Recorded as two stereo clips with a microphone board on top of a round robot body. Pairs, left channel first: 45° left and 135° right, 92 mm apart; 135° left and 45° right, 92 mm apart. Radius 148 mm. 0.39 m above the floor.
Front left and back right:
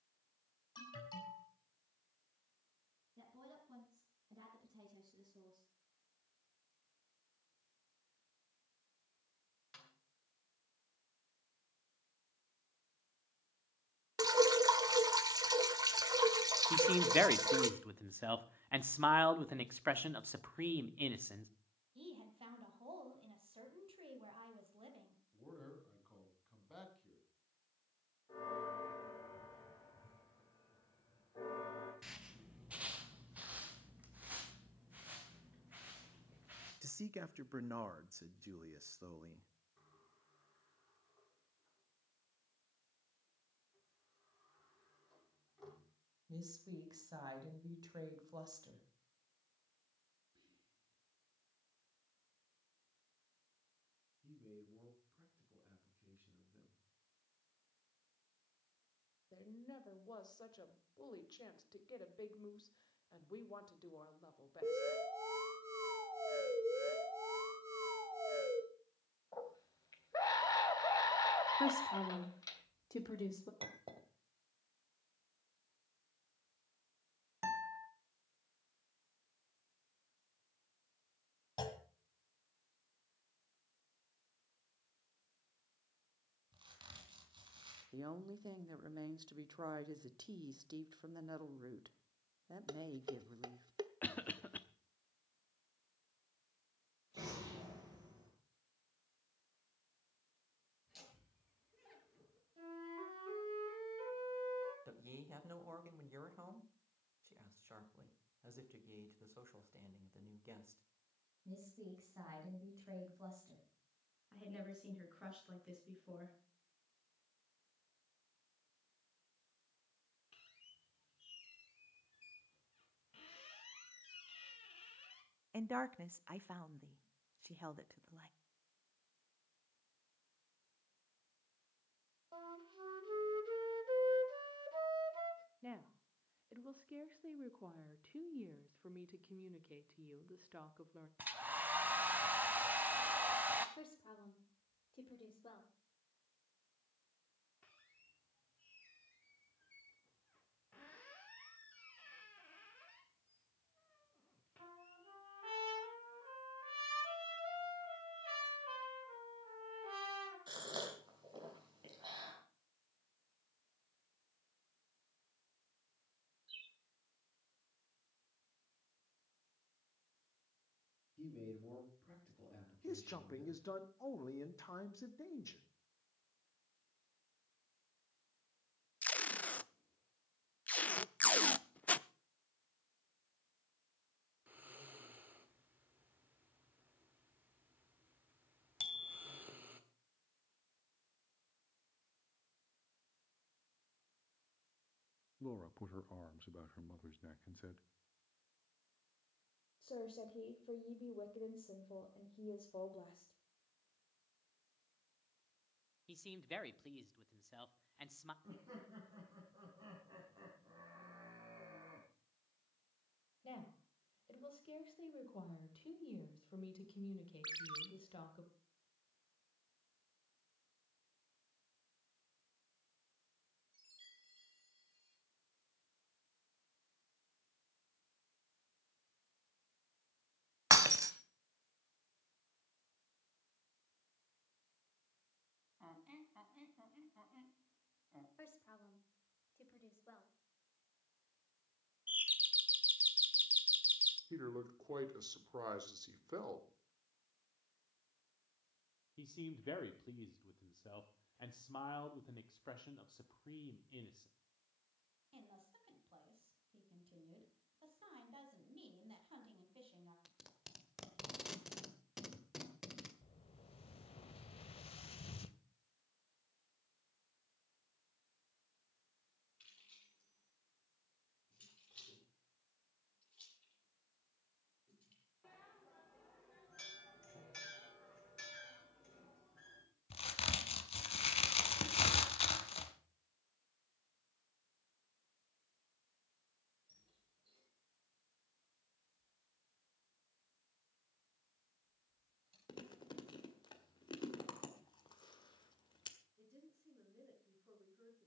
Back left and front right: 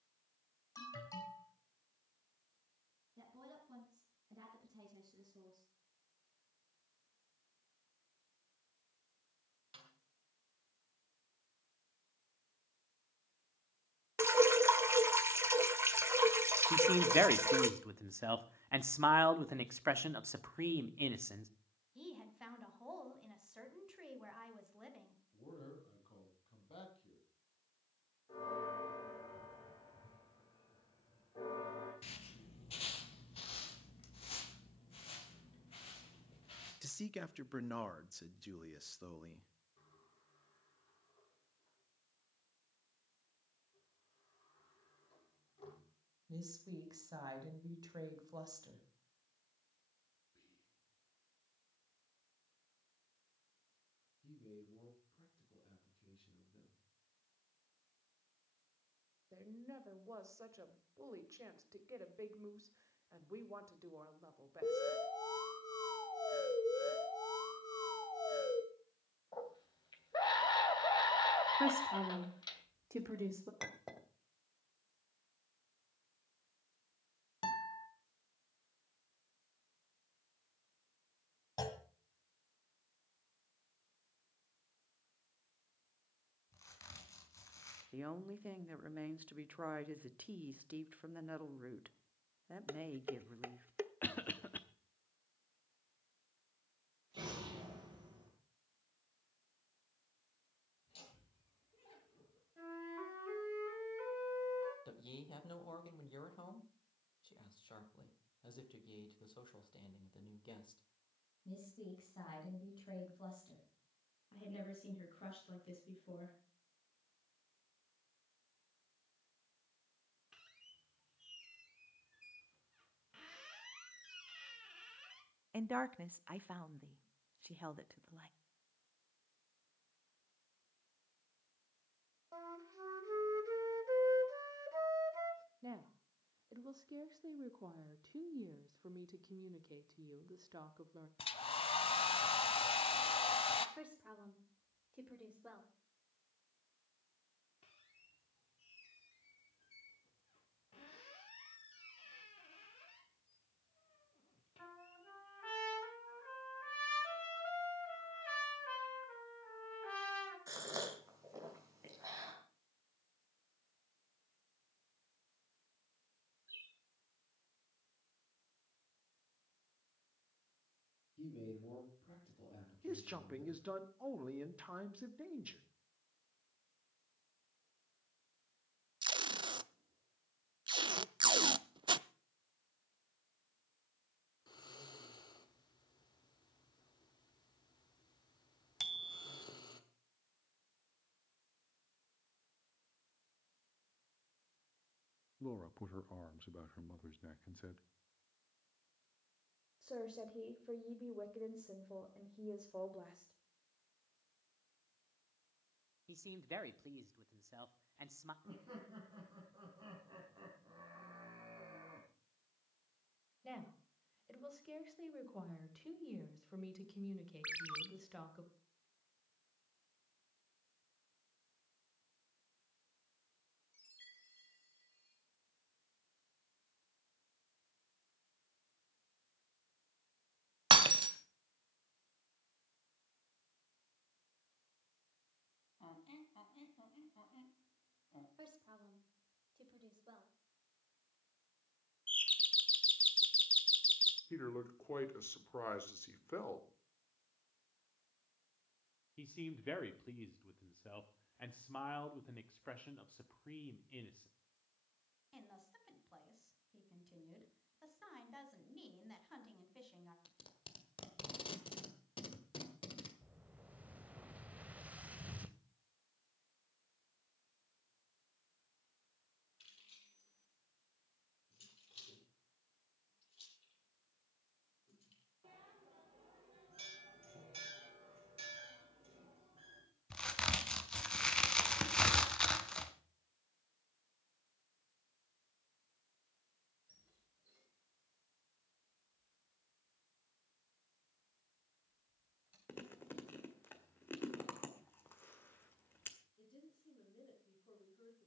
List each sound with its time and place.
0.8 s an alarm: 85° left, 7 m
3.2 s a woman speaking: 95° right, 6.5 m
9.7 s a snare drum: 40° right, 5 m
14.2 s dripping: 100° right, 1.3 m
16.7 s a man speaking: 85° right, 1.2 m
21.9 s a woman speaking: 130° right, 3.5 m
25.3 s a man speaking: 135° left, 4.5 m
28.3 s a bell: 95° left, 9 m
32.0 s footsteps: 140° left, 0.6 m; by 36.7 s 155° left, 4 m
36.8 s a man speaking: 135° right, 0.8 m
39.8 s a sliding door: 130° left, 10 m
46.3 s a woman speaking: 90° right, 3.5 m
50.4 s whispering: 175° right, 6 m
54.2 s a man speaking: 155° left, 7.5 m
59.3 s a woman speaking: 10° left, 2.5 m
64.6 s an alarm: 170° left, 3.5 m
69.3 s a scream: 95° left, 3 m
71.6 s a woman speaking: 5° left, 1.8 m
73.6 s a clink: 130° right, 1.8 m
77.4 s a guitar: 165° left, 2 m
81.6 s a clunk: 85° left, 1.7 m
86.5 s a crack: 170° right, 3.5 m
87.9 s a woman speaking: 115° right, 1.1 m
92.7 s dishes clattering: 110° right, 0.8 m
94.0 s a cough: 90° left, 1.2 m
97.1 s an explosion: 85° right, 6 m
100.9 s laughter: 140° left, 9.5 m
102.6 s a flute: 115° right, 5.5 m
104.8 s a man speaking: 165° left, 2.5 m
111.5 s a woman speaking: 170° left, 5.5 m
114.3 s a woman speaking: 145° left, 7.5 m
120.3 s a squeak: 40° left, 1.7 m
125.5 s a woman speaking: 95° right, 0.8 m
132.3 s a flute: 100° right, 1.2 m
135.6 s a woman speaking: 65° right, 1.1 m
141.2 s a hair dryer: 155° left, 1.3 m
143.8 s a woman speaking: 30° left, 2 m
147.6 s a squeak: 120° left, 1.3 m
154.6 s a trumpet: 150° right, 7 m
160.5 s a gasp: 100° right, 5 m
166.5 s a bird: 110° right, 0.6 m
171.2 s a man speaking: 120° left, 9.5 m
172.8 s a man speaking: 20° left, 1.3 m
179.0 s tape being pulled: 25° right, 0.5 m
184.5 s snoring: 160° left, 1.8 m
188.8 s a bicycle bell: 45° left, 2.5 m
195.4 s a man speaking: 85° left, 0.8 m
199.8 s a woman speaking: 35° left, 1.9 m
206.1 s a man speaking: 40° right, 1.2 m
208.4 s laughter: 95° right, 5 m
213.4 s a woman speaking: 45° left, 3.5 m
217.4 s a ringtone: 120° right, 0.8 m
223.7 s a chime: 155° right, 6.5 m
230.7 s breaking glass: 80° right, 1.4 m
235.8 s a squeak: 150° left, 2 m
238.4 s a woman speaking: 20° right, 3 m
242.1 s a doorbell: 175° right, 1.2 m
244.3 s a man speaking: 165° right, 2 m
249.2 s a man speaking: 60° left, 1.2 m
255.3 s a woman speaking: 135° right, 3.5 m
260.2 s tape being pulled: 140° left, 1.8 m
263.2 s an explosion: 30° left, 0.6 m
269.6 s keys jangling: 120° left, 9.5 m
275.4 s a bell: 35° right, 5.5 m
280.1 s a crack: 50° left, 1.4 m
286.9 s a squeak: 120° right, 8.5 m
292.7 s chewing: 70° left, 2 m
296.4 s a woman speaking: 165° left, 8 m